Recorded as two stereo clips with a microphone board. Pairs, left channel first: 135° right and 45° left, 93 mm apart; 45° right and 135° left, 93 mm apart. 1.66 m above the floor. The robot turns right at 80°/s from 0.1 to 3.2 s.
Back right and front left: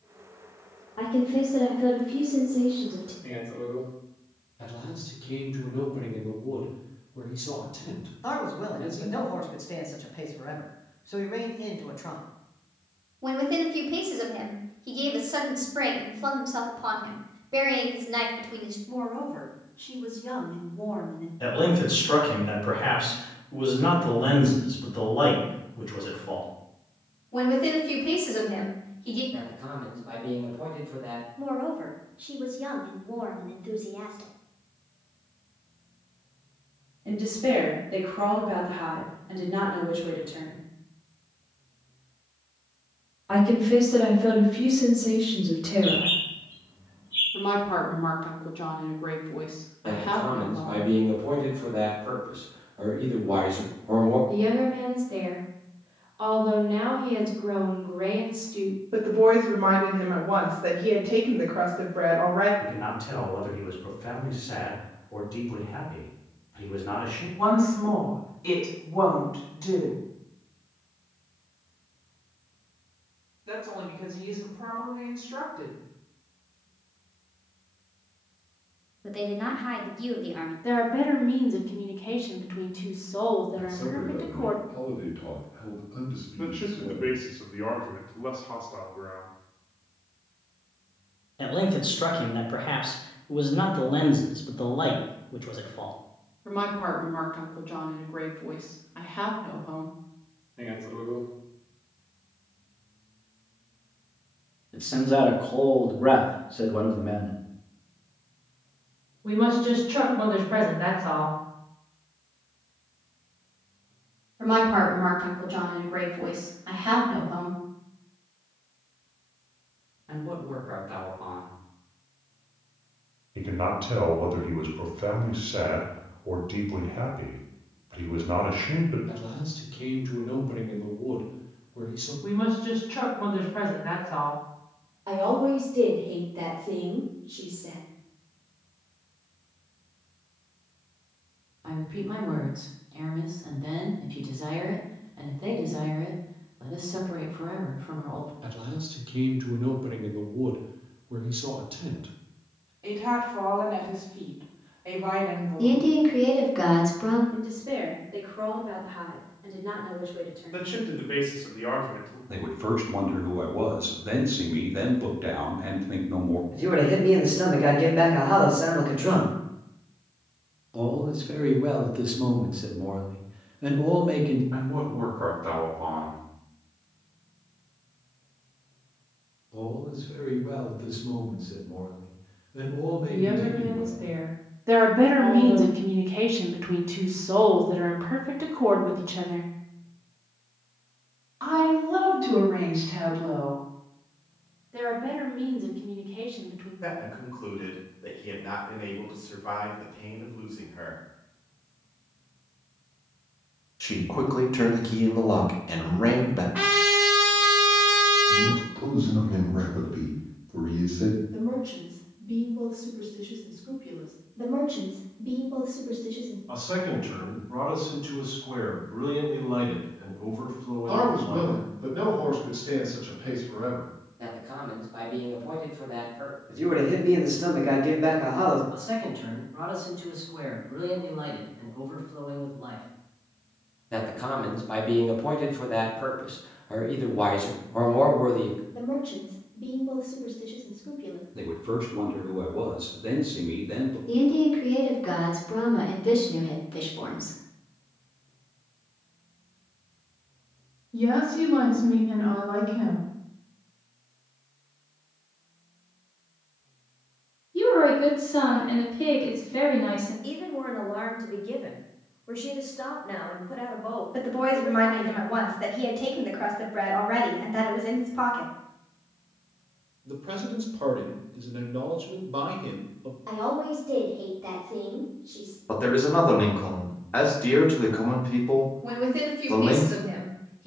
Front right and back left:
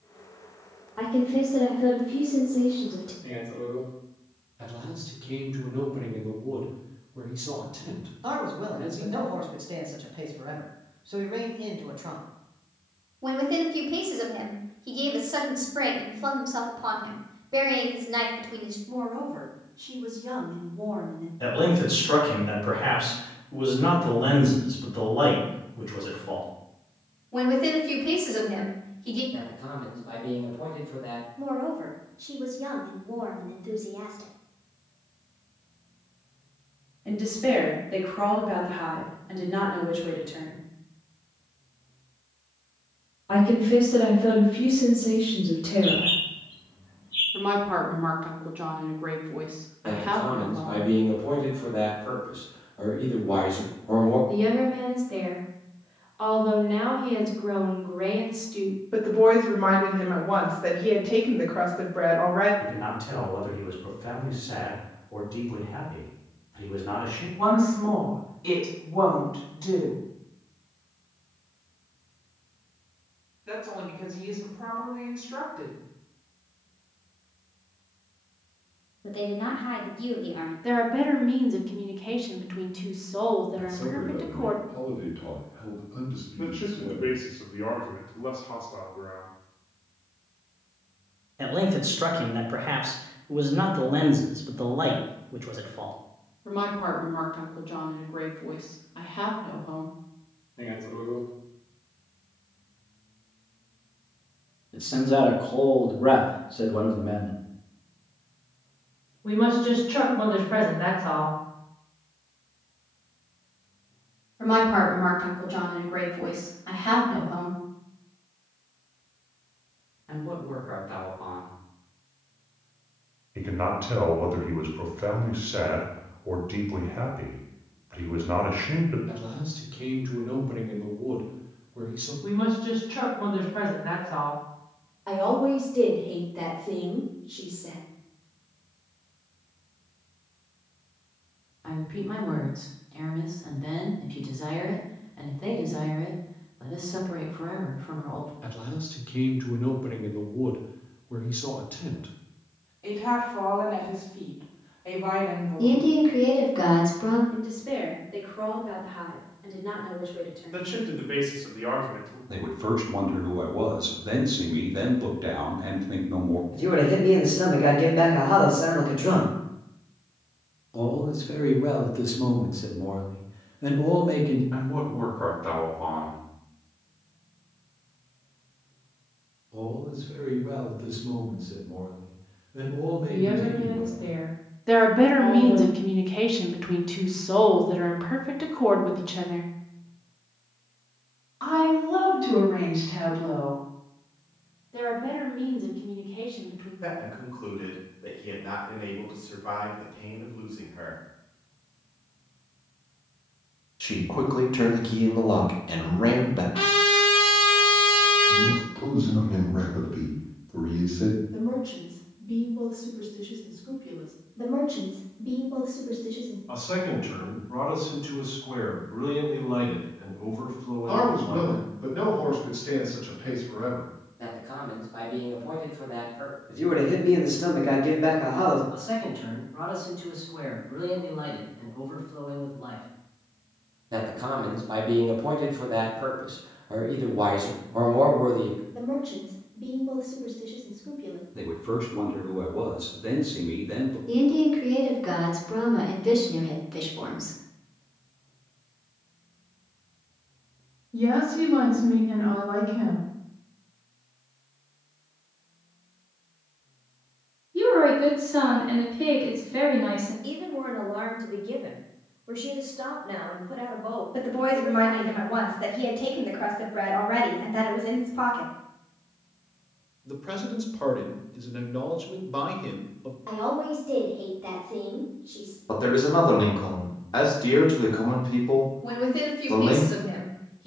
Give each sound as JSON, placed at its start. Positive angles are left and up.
{"t": 1.0, "sound": "a woman speaking", "azimuth_deg": -130, "distance_m": 0.5}
{"t": 3.2, "sound": "a man speaking", "azimuth_deg": -75, "distance_m": 1.1}
{"t": 4.6, "sound": "a man speaking", "azimuth_deg": -150, "distance_m": 1.0}
{"t": 8.2, "sound": "a man speaking", "azimuth_deg": 165, "distance_m": 0.6}
{"t": 13.2, "sound": "a woman speaking", "azimuth_deg": 90, "distance_m": 0.6}
{"t": 18.9, "sound": "a woman speaking", "azimuth_deg": 170, "distance_m": 0.8}
{"t": 21.4, "sound": "a man speaking", "azimuth_deg": -90, "distance_m": 1.4}
{"t": 27.3, "sound": "a woman speaking", "azimuth_deg": -130, "distance_m": 1.3}
{"t": 29.3, "sound": "a man speaking", "azimuth_deg": -25, "distance_m": 1.1}
{"t": 31.4, "sound": "a woman speaking", "azimuth_deg": 115, "distance_m": 0.7}
{"t": 37.0, "sound": "a woman speaking", "azimuth_deg": 45, "distance_m": 1.6}
{"t": 43.3, "sound": "a woman speaking", "azimuth_deg": -45, "distance_m": 1.1}
{"t": 45.8, "sound": "a bird", "azimuth_deg": 0, "distance_m": 1.1}
{"t": 47.3, "sound": "a woman speaking", "azimuth_deg": -150, "distance_m": 0.5}
{"t": 49.8, "sound": "a man speaking", "azimuth_deg": 5, "distance_m": 1.7}
{"t": 54.3, "sound": "a woman speaking", "azimuth_deg": 40, "distance_m": 1.0}
{"t": 58.9, "sound": "a woman speaking", "azimuth_deg": 40, "distance_m": 0.5}
{"t": 62.6, "sound": "a man speaking", "azimuth_deg": -90, "distance_m": 1.5}
{"t": 67.4, "sound": "a woman speaking", "azimuth_deg": -90, "distance_m": 1.5}
{"t": 73.5, "sound": "a woman speaking", "azimuth_deg": 55, "distance_m": 1.8}
{"t": 79.0, "sound": "a woman speaking", "azimuth_deg": -45, "distance_m": 0.7}
{"t": 80.6, "sound": "a woman speaking", "azimuth_deg": -135, "distance_m": 0.5}
{"t": 83.6, "sound": "a man speaking", "azimuth_deg": -100, "distance_m": 1.6}
{"t": 86.4, "sound": "a man speaking", "azimuth_deg": -65, "distance_m": 0.6}
{"t": 91.4, "sound": "a man speaking", "azimuth_deg": -165, "distance_m": 0.5}
{"t": 96.5, "sound": "a woman speaking", "azimuth_deg": -65, "distance_m": 0.9}
{"t": 100.6, "sound": "a man speaking", "azimuth_deg": -35, "distance_m": 0.7}
{"t": 104.7, "sound": "a man speaking", "azimuth_deg": -60, "distance_m": 0.8}
{"t": 109.2, "sound": "a woman speaking", "azimuth_deg": 25, "distance_m": 1.4}
{"t": 114.4, "sound": "a woman speaking", "azimuth_deg": 5, "distance_m": 2.0}
{"t": 120.1, "sound": "a man speaking", "azimuth_deg": 30, "distance_m": 1.5}
{"t": 123.3, "sound": "a man speaking", "azimuth_deg": 70, "distance_m": 0.6}
{"t": 129.1, "sound": "a man speaking", "azimuth_deg": -155, "distance_m": 0.8}
{"t": 132.2, "sound": "a woman speaking", "azimuth_deg": -75, "distance_m": 1.4}
{"t": 135.1, "sound": "a woman speaking", "azimuth_deg": 45, "distance_m": 0.9}
{"t": 141.6, "sound": "a woman speaking", "azimuth_deg": 30, "distance_m": 1.0}
{"t": 148.4, "sound": "a man speaking", "azimuth_deg": 25, "distance_m": 0.5}
{"t": 152.8, "sound": "a woman speaking", "azimuth_deg": 5, "distance_m": 1.4}
{"t": 155.6, "sound": "a woman speaking", "azimuth_deg": -50, "distance_m": 0.8}
{"t": 157.3, "sound": "a woman speaking", "azimuth_deg": 50, "distance_m": 0.9}
{"t": 160.5, "sound": "a man speaking", "azimuth_deg": -135, "distance_m": 1.0}
{"t": 162.3, "sound": "a man speaking", "azimuth_deg": 105, "distance_m": 0.5}
{"t": 166.5, "sound": "a man speaking", "azimuth_deg": -25, "distance_m": 1.4}
{"t": 170.7, "sound": "a man speaking", "azimuth_deg": -25, "distance_m": 0.5}
{"t": 174.5, "sound": "a man speaking", "azimuth_deg": 35, "distance_m": 1.1}
{"t": 179.5, "sound": "a man speaking", "azimuth_deg": -170, "distance_m": 1.2}
{"t": 183.1, "sound": "a woman speaking", "azimuth_deg": -10, "distance_m": 0.9}
{"t": 184.7, "sound": "a woman speaking", "azimuth_deg": 40, "distance_m": 0.5}
{"t": 191.4, "sound": "a woman speaking", "azimuth_deg": -5, "distance_m": 1.8}
{"t": 194.7, "sound": "a woman speaking", "azimuth_deg": -20, "distance_m": 1.1}
{"t": 196.8, "sound": "a man speaking", "azimuth_deg": -85, "distance_m": 1.2}
{"t": 203.8, "sound": "a man speaking", "azimuth_deg": -85, "distance_m": 0.6}
{"t": 206.5, "sound": "a trumpet", "azimuth_deg": -25, "distance_m": 0.6}
{"t": 208.3, "sound": "a man speaking", "azimuth_deg": 35, "distance_m": 1.6}
{"t": 211.3, "sound": "a woman speaking", "azimuth_deg": 5, "distance_m": 1.9}
{"t": 214.3, "sound": "a woman speaking", "azimuth_deg": 15, "distance_m": 1.7}
{"t": 216.5, "sound": "a man speaking", "azimuth_deg": 15, "distance_m": 1.6}
{"t": 220.9, "sound": "a man speaking", "azimuth_deg": 30, "distance_m": 1.9}
{"t": 224.2, "sound": "a man speaking", "azimuth_deg": 10, "distance_m": 1.7}
{"t": 226.5, "sound": "a man speaking", "azimuth_deg": 5, "distance_m": 0.9}
{"t": 228.7, "sound": "a man speaking", "azimuth_deg": 10, "distance_m": 1.9}
{"t": 233.9, "sound": "a man speaking", "azimuth_deg": 150, "distance_m": 0.7}
{"t": 238.7, "sound": "a woman speaking", "azimuth_deg": -130, "distance_m": 0.9}
{"t": 241.3, "sound": "a man speaking", "azimuth_deg": 40, "distance_m": 1.9}
{"t": 244.1, "sound": "a woman speaking", "azimuth_deg": -135, "distance_m": 0.6}
{"t": 250.9, "sound": "a woman speaking", "azimuth_deg": -100, "distance_m": 1.0}
{"t": 257.5, "sound": "a woman speaking", "azimuth_deg": -160, "distance_m": 1.4}
{"t": 260.2, "sound": "a woman speaking", "azimuth_deg": 170, "distance_m": 0.6}
{"t": 264.1, "sound": "a woman speaking", "azimuth_deg": -50, "distance_m": 0.8}
{"t": 270.1, "sound": "a man speaking", "azimuth_deg": 45, "distance_m": 0.6}
{"t": 273.3, "sound": "a woman speaking", "azimuth_deg": 80, "distance_m": 0.7}
{"t": 275.7, "sound": "a man speaking", "azimuth_deg": -65, "distance_m": 0.6}
{"t": 278.8, "sound": "a woman speaking", "azimuth_deg": -5, "distance_m": 1.5}